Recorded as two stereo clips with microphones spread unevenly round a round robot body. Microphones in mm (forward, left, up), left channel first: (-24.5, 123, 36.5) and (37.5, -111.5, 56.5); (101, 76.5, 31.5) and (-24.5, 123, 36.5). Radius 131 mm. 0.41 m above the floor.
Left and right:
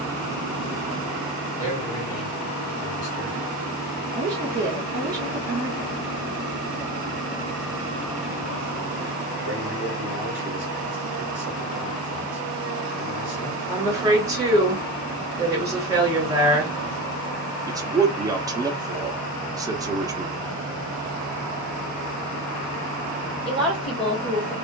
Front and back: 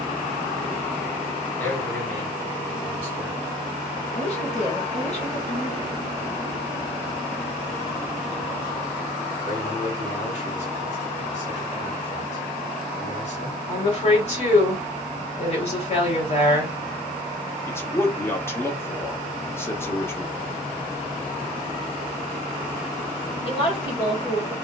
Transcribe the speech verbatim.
I wish I did. I wish I could find her. I'm afraid too that it was a failure there. It's what we ought to look for, said Sir Richard. A lot of people who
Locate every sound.
1.6 s a man speaking: 55° left, 2.5 m
4.1 s a woman speaking: straight ahead, 2.0 m
9.4 s a man speaking: 5° left, 2 m
13.7 s a woman speaking: straight ahead, 2.5 m
17.7 s a man speaking: 15° right, 0.8 m
23.4 s a woman speaking: 15° left, 1.7 m